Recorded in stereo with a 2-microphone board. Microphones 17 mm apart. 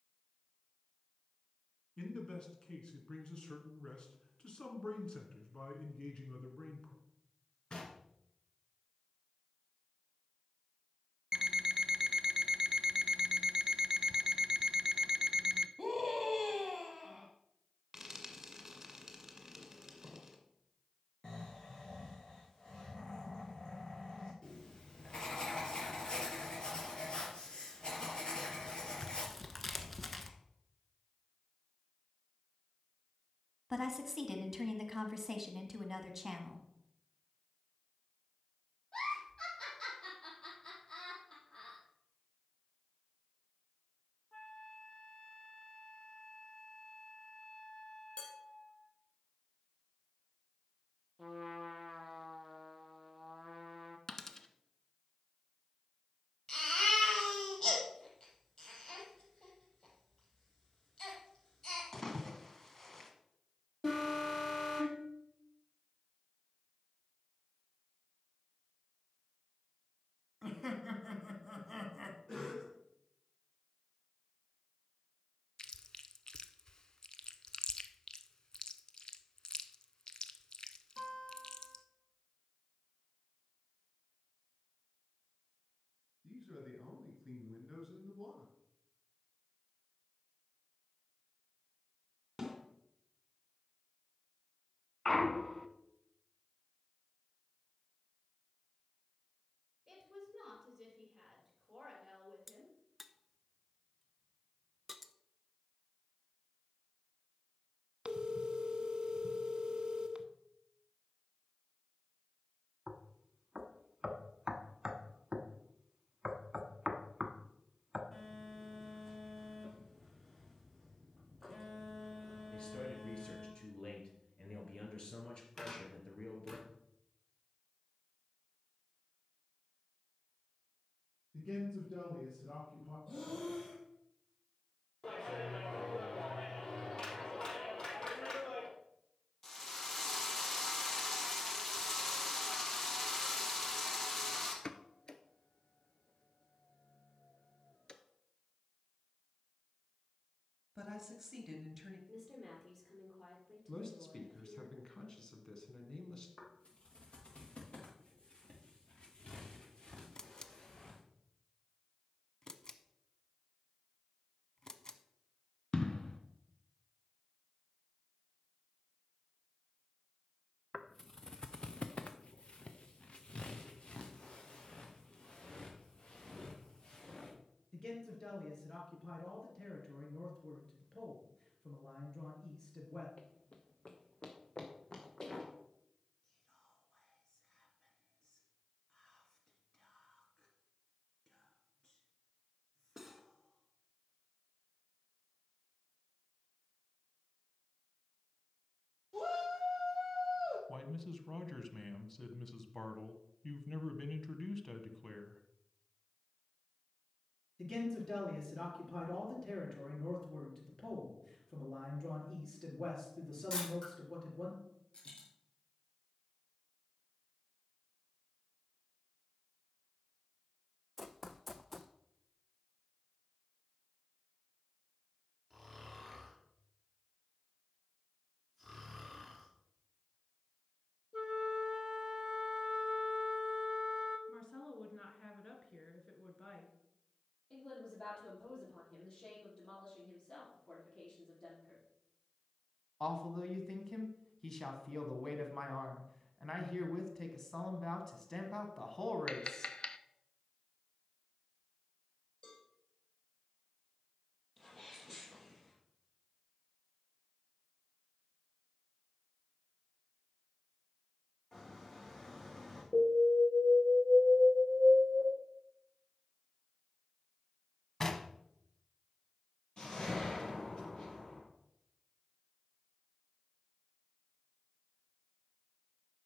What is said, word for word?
In the best case, it brings a certain rest to some brain centers by engaging other brain parts. But I succeeded in turning the conversation into another channel. These are the only clean windows in the block. It was not as if he had Coronel with him. They started research too late, and they'll be under so much pressure that the real book... The Gens of Dalius had occupied... But I succeeded in turning... Mister Matthews coming quietly to Most speakers have been conscious of this in a nameless... The Gens of Dalius had occupied all the territory northward to the pole, from a line drawn east and west. It always happens after dark. Don't fall. Why, Missus Rogers, ma'am, said Missus Bartle. You've never been introduced, I declare. The Gens of Dalius had occupied all the territory northward to the pole, from a line drawn east and west through the southernmost of what had once... Marcella would not have it up here if it would bite. England was about to impose upon him the shame of demolishing himself the fortifications of Dunkirk. Awful though you think him, he shall feel the weight of my arm, and I herewith take a solemn vow to stamp out the whole race.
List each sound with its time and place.
2.0 s a man speaking: 55° left (ahead or behind), 2.5 m
7.7 s knocking: 55° left (ahead or behind), 2.5 m
11.3 s an alarm clock: 30° right (ahead or behind), 0.5 m
15.8 s a scream: centre (ahead or behind), 1.6 m
17.9 s frying: 20° right (ahead or behind), 1.8 m
21.2 s snoring: 45° left (ahead or behind), 2.5 m
24.4 s writing: 55° left (ahead or behind), 3.5 m
29.0 s tearing paper: 15° left (ahead or behind), 1.1 m
33.7 s a woman speaking: 15° right (ahead or behind), 1.4 m
38.9 s a giggle: 35° left (ahead or behind), 4.5 m
44.3 s a flute: 40° left (ahead or behind), 0.8 m
48.2 s dishes clattering: 75° left (ahead or behind), 3.5 m
51.2 s a trumpet: 10° right (ahead or behind), 1.0 m
54.1 s a dropped coin: 25° left (ahead or behind), 0.9 m
56.5 s a baby crying: 35° left (ahead or behind), 4.5 m
61.9 s a splash: 25° left (ahead or behind), 1.6 m
63.8 s an alarm: 20° left (ahead or behind), 6 m
70.4 s laughter: 10° right (ahead or behind), 1.6 m
72.3 s a cough: 25° left (ahead or behind), 2.5 m
75.6 s chewing: 45° left (ahead or behind), 0.6 m
81.0 s a guitar: 30° left (ahead or behind), 5 m
86.2 s a man speaking: 10° right (ahead or behind), 2.5 m
92.4 s a snare drum: 10° right (ahead or behind), 2 m
95.0 s a clunk: 25° left (ahead or behind), 0.6 m
99.9 s a woman speaking: 15° right (ahead or behind), 3.5 m
102.5 s a crack: centre (ahead or behind), 0.6 m
108.0 s a phone ringing: 50° right (ahead or behind), 0.8 m
112.9 s knocking: 30° right (ahead or behind), 1.0 m
118.1 s a phone buzzing: 20° left (ahead or behind), 6 m
122.5 s a man speaking: 45° left (ahead or behind), 3.5 m
125.6 s a cupboard door: 35° left (ahead or behind), 3 m
131.3 s a man speaking: 40° left (ahead or behind), 4 m
133.1 s breathing: 30° left (ahead or behind), 4.5 m
135.0 s a clap: 35° left (ahead or behind), 4.5 m
139.4 s a drill: 15° left (ahead or behind), 2 m
144.6 s a pop: 55° left (ahead or behind), 0.7 m
150.8 s a woman speaking: 10° right (ahead or behind), 2.5 m
152.1 s a woman speaking: 15° left (ahead or behind), 4.5 m
153.7 s a man speaking: 35° left (ahead or behind), 2.0 m
156.4 s footsteps: 85° left, 4.5 m; by 161.0 s 45° left (ahead or behind), 5.5 m
160.2 s a camera shutter: 35° left (ahead or behind), 0.7 m
165.7 s an explosion: 50° left (ahead or behind), 1.1 m
170.7 s footsteps: 5° left (ahead or behind), 1.1 m; by 177.4 s 65° left (ahead or behind), 5 m
177.7 s a man speaking: 35° left (ahead or behind), 3.5 m
183.2 s running footsteps: 85° left, 1.4 m; by 185.5 s 35° left (ahead or behind), 3.5 m
186.2 s whispering: 35° left (ahead or behind), 3 m
193.0 s cutlery clinking: 15° right (ahead or behind), 1.3 m
199.1 s a shout: 15° left (ahead or behind), 5 m
200.7 s a man speaking: 15° left (ahead or behind), 1.0 m
207.6 s a man speaking: 30° left (ahead or behind), 4 m
213.5 s a camera shutter: 40° left (ahead or behind), 6 m
214.9 s a dropped coin: 65° left (ahead or behind), 4 m
221.0 s running footsteps: 15° left (ahead or behind), 0.8 m
225.5 s snoring: 15° left (ahead or behind), 4 m
231.1 s a flute: 45° right (ahead or behind), 0.8 m
234.3 s a woman speaking: 35° left (ahead or behind), 2.5 m
237.5 s a woman speaking: 55° left (ahead or behind), 6 m
243.0 s a man speaking: 20° left (ahead or behind), 1.4 m
249.3 s tapping: 55° left (ahead or behind), 0.5 m
252.4 s a cowbell: 40° left (ahead or behind), 5 m
254.6 s a sneeze: 30° left (ahead or behind), 4.5 m
261.5 s a squeak: 35° left (ahead or behind), 6.5 m
262.9 s an alarm: 45° left (ahead or behind), 4 m
268.0 s knocking: 25° left (ahead or behind), 0.9 m
269.8 s a whoosh: 50° left (ahead or behind), 4.5 m